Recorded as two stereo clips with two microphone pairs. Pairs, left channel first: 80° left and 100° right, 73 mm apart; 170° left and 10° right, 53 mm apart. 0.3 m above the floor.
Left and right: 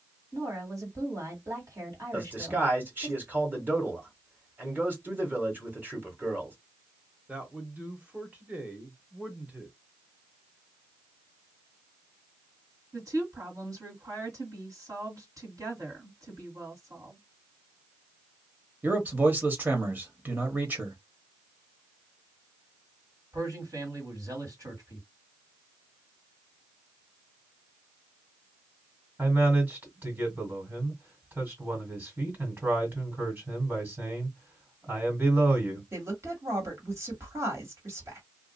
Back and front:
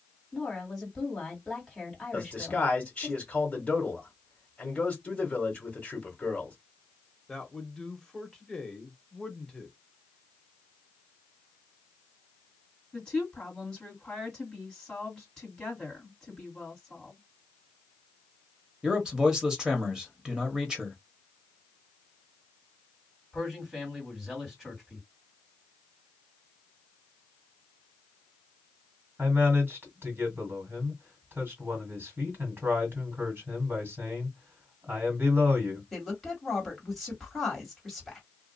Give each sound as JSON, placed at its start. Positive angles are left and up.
{"t": 0.3, "sound": "a woman speaking", "azimuth_deg": -105, "distance_m": 2.0}
{"t": 2.1, "sound": "a man speaking", "azimuth_deg": -145, "distance_m": 1.4}
{"t": 7.3, "sound": "a man speaking", "azimuth_deg": -120, "distance_m": 1.0}
{"t": 12.9, "sound": "a woman speaking", "azimuth_deg": -115, "distance_m": 2.0}
{"t": 18.8, "sound": "a man speaking", "azimuth_deg": -75, "distance_m": 1.0}
{"t": 23.3, "sound": "a man speaking", "azimuth_deg": -95, "distance_m": 2.0}
{"t": 29.2, "sound": "a man speaking", "azimuth_deg": -45, "distance_m": 1.8}
{"t": 35.9, "sound": "a woman speaking", "azimuth_deg": -105, "distance_m": 1.9}